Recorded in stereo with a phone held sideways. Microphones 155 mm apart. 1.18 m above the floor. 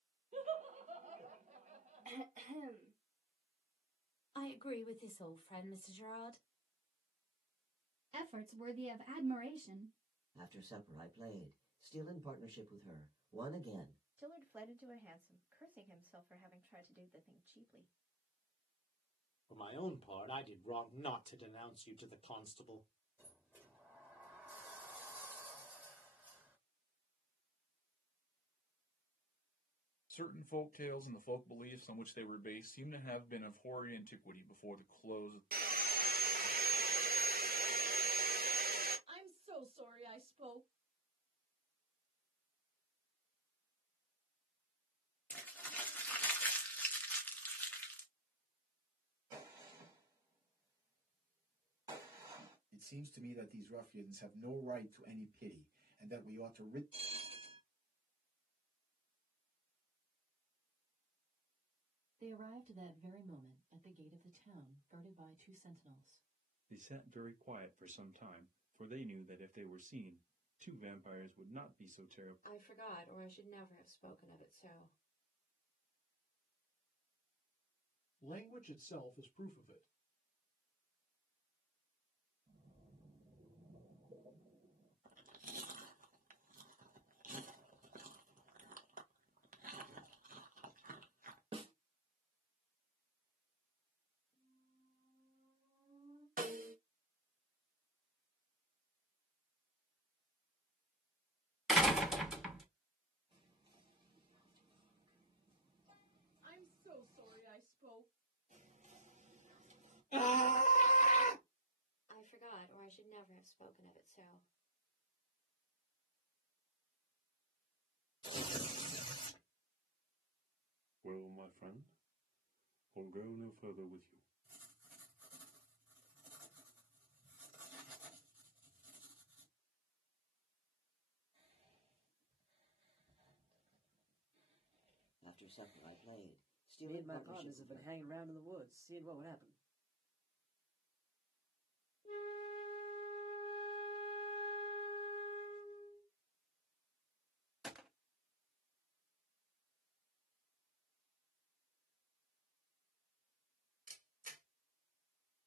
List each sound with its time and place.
0.3 s laughter: 50° right (ahead or behind), 0.7 m
2.0 s throat clearing: 55° right (ahead or behind), 0.9 m
4.3 s a woman speaking: 35° left (ahead or behind), 1.0 m
8.1 s a woman speaking: 40° right (ahead or behind), 0.7 m
10.3 s a man speaking: 25° right (ahead or behind), 1.3 m
14.2 s a woman speaking: 10° right (ahead or behind), 1.1 m
19.5 s a man speaking: 40° left (ahead or behind), 0.7 m
23.2 s a sliding door: 10° right (ahead or behind), 1.2 m
30.1 s a man speaking: 65° left (ahead or behind), 0.6 m
35.5 s sawing: 75° right (ahead or behind), 0.5 m
39.1 s a woman speaking: 40° right (ahead or behind), 0.7 m
45.3 s crumpling: 10° left (ahead or behind), 0.6 m
49.3 s a gunshot: 20° right (ahead or behind), 1.6 m
52.7 s a man speaking: 85° right, 1.2 m
56.9 s a bell: 40° right (ahead or behind), 0.6 m
62.2 s a woman speaking: 50° right (ahead or behind), 1.2 m
66.7 s a man speaking: 55° right (ahead or behind), 0.7 m
72.5 s a woman speaking: 55° left (ahead or behind), 0.8 m
78.2 s a man speaking: 60° left (ahead or behind), 0.9 m
82.5 s a splash: 50° right (ahead or behind), 1.2 m
85.0 s chewing: 60° right (ahead or behind), 0.7 m
91.5 s a snare drum: 35° right (ahead or behind), 0.7 m
94.3 s a squeak: 30° right (ahead or behind), 1.3 m
96.4 s a snare drum: 65° right (ahead or behind), 0.8 m
101.7 s a door slam: 5° right (ahead or behind), 0.9 m
103.3 s whispering: 30° right (ahead or behind), 1.5 m
106.4 s a woman speaking: 70° right (ahead or behind), 1.1 m
108.5 s whispering: 50° right (ahead or behind), 1.1 m
110.1 s a scream: 50° left (ahead or behind), 0.8 m
112.1 s a woman speaking: 50° left (ahead or behind), 0.8 m
118.2 s tearing paper: 30° left (ahead or behind), 1.1 m
121.0 s a man speaking: 65° right (ahead or behind), 0.7 m
124.5 s writing: 10° right (ahead or behind), 1.2 m
131.3 s whispering: 40° right (ahead or behind), 1.1 m
135.2 s a man speaking: 40° left (ahead or behind), 0.6 m
136.8 s a man speaking: 20° right (ahead or behind), 0.8 m
142.1 s a flute: 35° left (ahead or behind), 0.9 m
147.6 s a gunshot: 5° right (ahead or behind), 0.5 m
153.9 s a camera shutter: 60° right (ahead or behind), 1.1 m